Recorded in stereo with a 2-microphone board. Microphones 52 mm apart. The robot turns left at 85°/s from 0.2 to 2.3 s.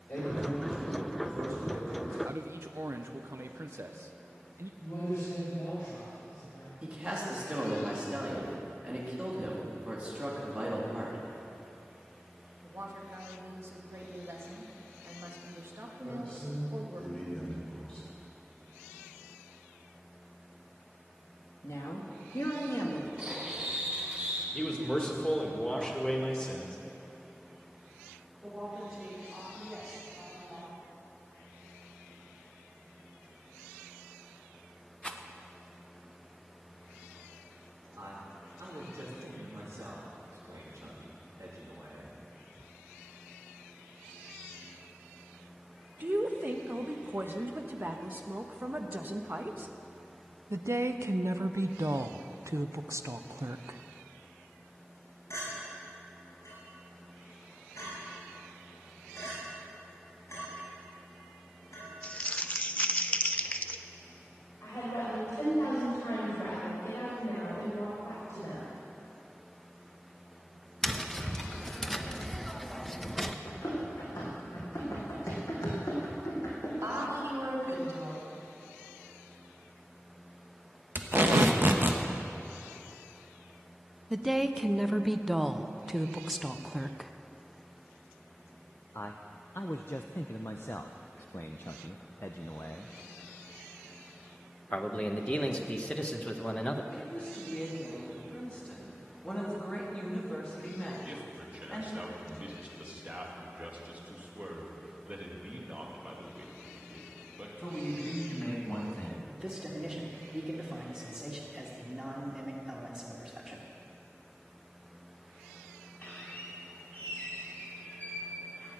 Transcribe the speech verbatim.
Out of each orange will come a princess. He cast the stone at my stallion, and it killed him, for it struck a vital part. The water power wounds a great lesson, and must either stop the loss or work. Now, here I am. He was merciful and washed away my sins. The water take off the rest. I'll be poisoned with tobacco smoke from a dozen pipes? The day can never be dull to a bookstall clerk. I had gotten ten thousand times rather than get out now and walk back to them. The day can never be dull to the bookstall clerk. I, I was just thinking of myself, explained Chunky, edging away. Probably in the dealings of these citizens with one another. It used to be a king of Princeton, one of the great university men. If perchance thou visits the staff of justice to swerve, let it be not by the wind. But for we agree to make one thing. This definition, we can define sensation as the non-mimic elements of perception.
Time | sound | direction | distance
0.1 | a man speaking | 40° left | 5.5 m
2.2 | a man speaking | 50° right (ahead or behind) | 0.8 m
4.8 | a man speaking | 70° left (ahead or behind) | 5 m
6.8 | a man speaking | 25° right (ahead or behind) | 3 m
12.6 | a woman speaking | 55° right (ahead or behind) | 1.9 m
16.0 | a man speaking | 20° left (ahead or behind) | 5.5 m
21.6 | a woman speaking | 65° left (ahead or behind) | 2 m
23.2 | cutlery clinking | 20° right (ahead or behind) | 4.5 m
24.5 | a man speaking | 20° left (ahead or behind) | 2.0 m
28.4 | a woman speaking | 10° right (ahead or behind) | 4.5 m
35.0 | a rattle | 25° left (ahead or behind) | 0.8 m
38.0 | a man speaking | 80° right | 3 m
42.4 | whispering | 5° right (ahead or behind) | 0.5 m
46.0 | a woman speaking | 40° right (ahead or behind) | 1.1 m
50.5 | a woman speaking | 65° right (ahead or behind) | 0.7 m
55.3 | a clink | 85° left | 6.5 m
62.0 | crumpling | 25° left (ahead or behind) | 0.5 m
64.6 | a woman speaking | 70° left (ahead or behind) | 5 m
70.8 | tapping | 10° left (ahead or behind) | 0.7 m
73.5 | running footsteps | 75° left (ahead or behind) | 6.5 m
76.8 | a woman speaking | 65° right (ahead or behind) | 4.5 m
81.0 | tape being pulled | 40° right (ahead or behind) | 1.0 m
84.1 | a woman speaking | 5° right (ahead or behind) | 0.7 m
89.0 | a man speaking | 50° left (ahead or behind) | 0.5 m
94.7 | a man speaking | 25° left (ahead or behind) | 1.1 m
96.9 | a woman speaking | 20° left (ahead or behind) | 3 m
101.0 | a man speaking | 30° right (ahead or behind) | 2 m
107.6 | a man speaking | 45° left (ahead or behind) | 3 m
109.3 | a man speaking | 20° right (ahead or behind) | 1.9 m
116.0 | a squeak | 35° left (ahead or behind) | 4 m